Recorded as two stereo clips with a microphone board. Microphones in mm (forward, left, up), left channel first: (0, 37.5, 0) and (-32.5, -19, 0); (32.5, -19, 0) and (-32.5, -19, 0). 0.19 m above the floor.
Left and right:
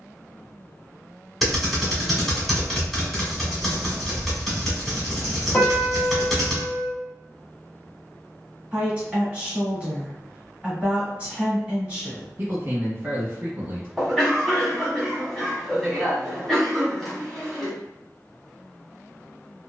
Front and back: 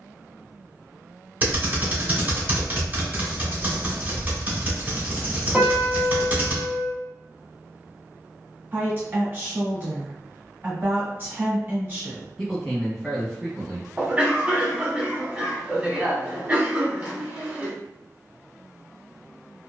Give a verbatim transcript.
Height at shoulder, about ten inches. People came in fairly frequently.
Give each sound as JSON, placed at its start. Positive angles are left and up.
{"t": 1.4, "sound": "typing on a keyboard", "azimuth_deg": 145, "distance_m": 1.3}
{"t": 5.5, "sound": "a piano", "azimuth_deg": 105, "distance_m": 0.7}
{"t": 8.7, "sound": "a woman speaking", "azimuth_deg": 180, "distance_m": 1.5}
{"t": 12.4, "sound": "a man speaking", "azimuth_deg": -95, "distance_m": 1.2}
{"t": 14.0, "sound": "a cough", "azimuth_deg": 140, "distance_m": 1.3}